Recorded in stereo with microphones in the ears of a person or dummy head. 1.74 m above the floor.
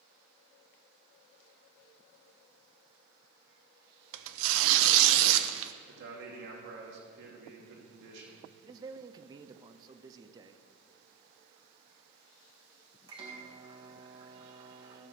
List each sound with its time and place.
4.1 s tearing paper: 75° right (ahead or behind), 0.8 m
5.9 s a man speaking: 65° right (ahead or behind), 2.5 m
8.6 s a man speaking: 20° right (ahead or behind), 0.6 m
13.1 s a microwave: 25° right (ahead or behind), 1.7 m